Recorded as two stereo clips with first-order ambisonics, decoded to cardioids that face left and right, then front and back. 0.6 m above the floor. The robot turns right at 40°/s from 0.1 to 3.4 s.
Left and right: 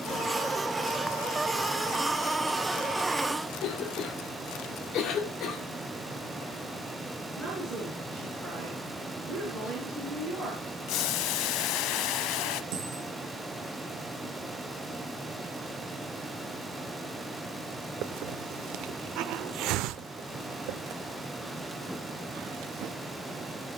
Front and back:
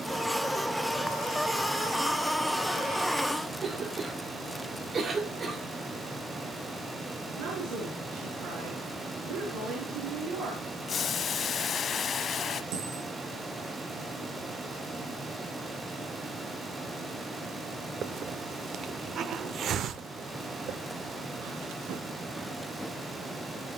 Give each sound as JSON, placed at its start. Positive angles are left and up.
{"t": 3.6, "sound": "a cough", "azimuth_deg": 120, "distance_m": 1.6}
{"t": 7.3, "sound": "a woman speaking", "azimuth_deg": 180, "distance_m": 7.5}
{"t": 10.9, "sound": "boiling", "azimuth_deg": 65, "distance_m": 0.8}
{"t": 12.7, "sound": "a dropped coin", "azimuth_deg": -135, "distance_m": 7.0}
{"t": 18.0, "sound": "a hiss", "azimuth_deg": -125, "distance_m": 0.6}